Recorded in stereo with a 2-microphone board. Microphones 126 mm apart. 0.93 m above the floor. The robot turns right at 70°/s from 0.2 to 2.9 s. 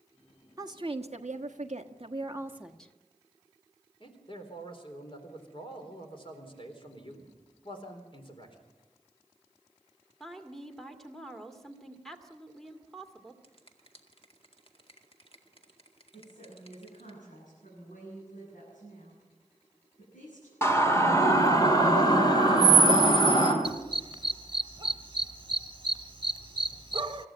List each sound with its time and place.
0.6 s a woman speaking: 150° right, 1.4 m; by 2.9 s 10° left, 1.4 m
4.0 s a man speaking: 45° left (ahead or behind), 4 m
10.2 s a woman speaking: centre (ahead or behind), 2 m
13.4 s a finger snap: 50° left (ahead or behind), 2 m
16.1 s a woman speaking: 85° left, 10 m
20.6 s a siren: 20° left (ahead or behind), 2.5 m; by 23.5 s 35° left (ahead or behind), 4 m
23.6 s a dog barking: 40° right (ahead or behind), 1.1 m